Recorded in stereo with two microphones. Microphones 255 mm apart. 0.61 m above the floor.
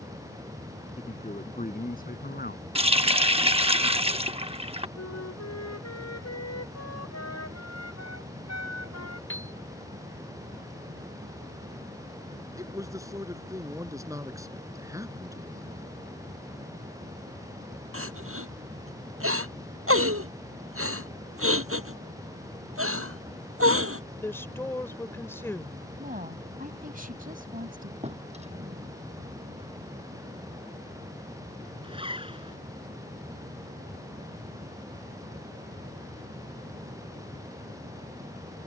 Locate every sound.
1.0 s a man speaking: 25° left (ahead or behind); by 2.6 s 40° left (ahead or behind)
2.8 s a running tap: 25° right (ahead or behind)
5.0 s a flute: 80° left
9.3 s a piano: 50° left (ahead or behind)
12.6 s a man speaking: 10° right (ahead or behind)
17.9 s crying: 60° right (ahead or behind)
24.2 s a woman speaking: 10° left (ahead or behind)
26.0 s a woman speaking: 35° right (ahead or behind)
28.0 s a drawer: 25° right (ahead or behind)
31.8 s a zipper: 20° right (ahead or behind)